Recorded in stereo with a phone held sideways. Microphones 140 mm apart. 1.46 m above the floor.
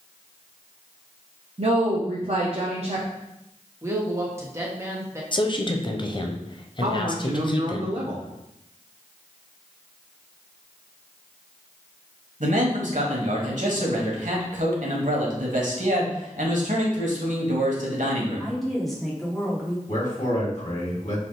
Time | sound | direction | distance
1.6 | a woman speaking | 55° right (ahead or behind) | 0.7 m
3.8 | a woman speaking | 20° right (ahead or behind) | 1.0 m
5.3 | a man speaking | 40° left (ahead or behind) | 0.5 m
6.8 | a man speaking | 55° right (ahead or behind) | 0.6 m
12.4 | a man speaking | 70° right (ahead or behind) | 1.1 m
18.4 | a woman speaking | centre (ahead or behind) | 1.3 m
19.9 | a man speaking | 65° left (ahead or behind) | 1.6 m